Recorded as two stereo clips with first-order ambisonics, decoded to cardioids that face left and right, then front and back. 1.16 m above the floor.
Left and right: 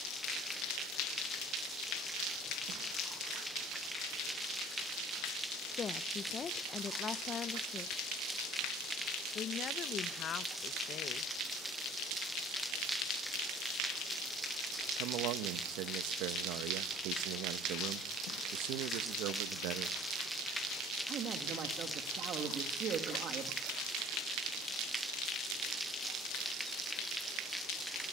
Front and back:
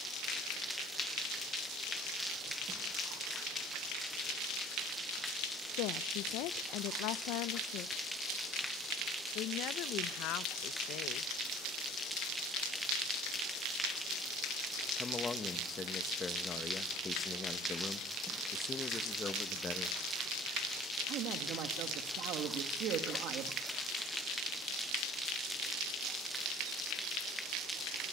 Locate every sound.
5.8 s a woman speaking: 25° left, 0.5 m
9.3 s a woman speaking: 35° left, 0.6 m
15.0 s a man speaking: 75° right, 1.0 m
21.1 s a man speaking: 145° right, 2 m